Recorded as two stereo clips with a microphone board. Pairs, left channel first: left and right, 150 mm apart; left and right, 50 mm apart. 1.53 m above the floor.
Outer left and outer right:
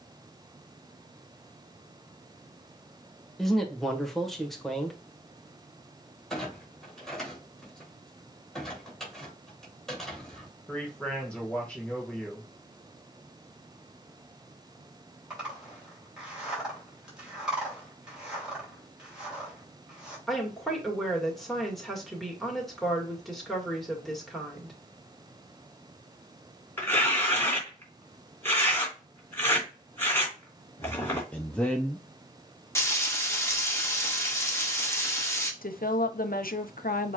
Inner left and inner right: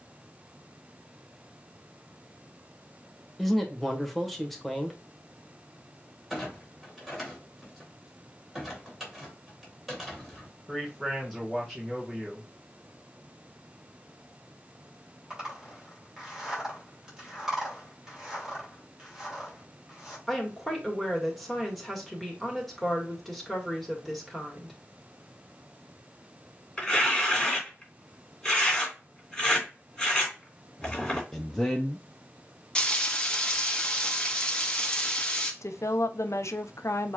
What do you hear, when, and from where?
3.4 s a man speaking: centre (ahead or behind), 1.4 m
6.3 s a clunk: 5° left (ahead or behind), 3 m
10.7 s a man speaking: 5° left (ahead or behind), 1.6 m
15.3 s a zipper: 5° right (ahead or behind), 3 m
20.3 s a woman speaking: centre (ahead or behind), 2.0 m
26.8 s tearing paper: 15° left (ahead or behind), 3 m
31.3 s a man speaking: 10° left (ahead or behind), 0.6 m
32.8 s frying: 20° left (ahead or behind), 1.2 m
35.6 s a woman speaking: 75° left (ahead or behind), 0.7 m